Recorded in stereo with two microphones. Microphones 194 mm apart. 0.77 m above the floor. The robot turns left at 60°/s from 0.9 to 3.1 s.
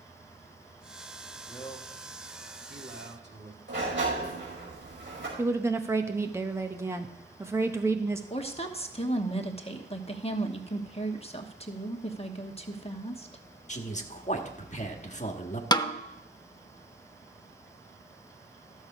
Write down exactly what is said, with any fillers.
He would have been afraid to meet daylight again, afraid to read in his... Or stop still and meditate, like the Hamlet you compare yourself to if I go too fast. She is quite prepared to fall in love.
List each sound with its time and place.
1.5 s a man speaking: 20° left, 2 m; by 3.6 s 75° right, 2 m
3.7 s a sliding door: 75° right (ahead or behind), 5 m
5.4 s a woman speaking: 15° right (ahead or behind), 0.8 m
8.3 s a woman speaking: 30° left (ahead or behind), 1.1 m
13.7 s a man speaking: 40° left (ahead or behind), 1.3 m
15.7 s a snare drum: 20° left (ahead or behind), 0.5 m